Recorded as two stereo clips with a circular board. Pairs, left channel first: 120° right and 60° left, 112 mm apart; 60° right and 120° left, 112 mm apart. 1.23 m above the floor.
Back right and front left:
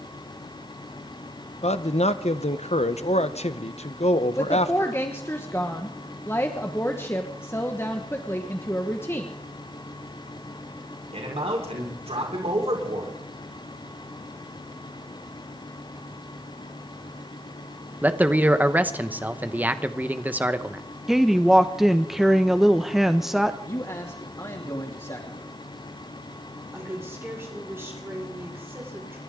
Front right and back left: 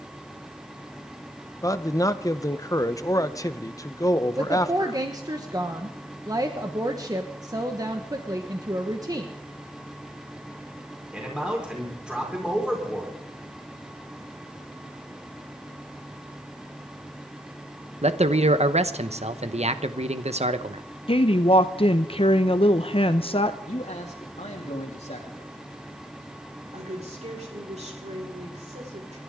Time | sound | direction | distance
1.6 | a man speaking | 120° right | 0.8 m
4.4 | a woman speaking | 175° left | 1.3 m
11.1 | a man speaking | 40° left | 4.5 m
18.0 | a man speaking | 135° left | 0.9 m
21.1 | a woman speaking | 25° right | 0.8 m
23.6 | a man speaking | 70° right | 2.5 m
26.7 | a woman speaking | 130° left | 5 m